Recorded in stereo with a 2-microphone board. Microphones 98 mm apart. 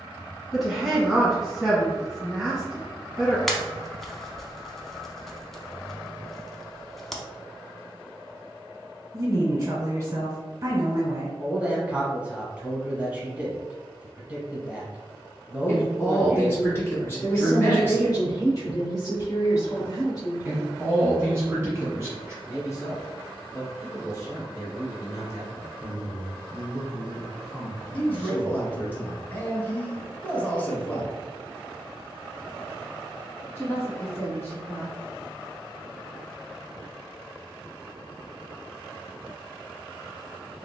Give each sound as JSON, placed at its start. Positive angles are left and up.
{"t": 0.5, "sound": "a woman speaking", "side_deg": 0, "distance_m": 1.2}
{"t": 3.5, "sound": "a pop", "side_deg": 5, "distance_m": 0.6}
{"t": 9.1, "sound": "a woman speaking", "side_deg": -25, "distance_m": 1.1}
{"t": 11.4, "sound": "a man speaking", "side_deg": -15, "distance_m": 1.2}
{"t": 15.7, "sound": "a man speaking", "side_deg": 25, "distance_m": 1.5}
{"t": 17.2, "sound": "a woman speaking", "side_deg": 35, "distance_m": 1.8}
{"t": 20.4, "sound": "a man speaking", "side_deg": -15, "distance_m": 1.4}
{"t": 22.4, "sound": "a man speaking", "side_deg": 30, "distance_m": 1.6}
{"t": 25.8, "sound": "a man speaking", "side_deg": -15, "distance_m": 1.5}
{"t": 27.9, "sound": "a man speaking", "side_deg": 20, "distance_m": 1.1}
{"t": 33.6, "sound": "a woman speaking", "side_deg": 25, "distance_m": 1.2}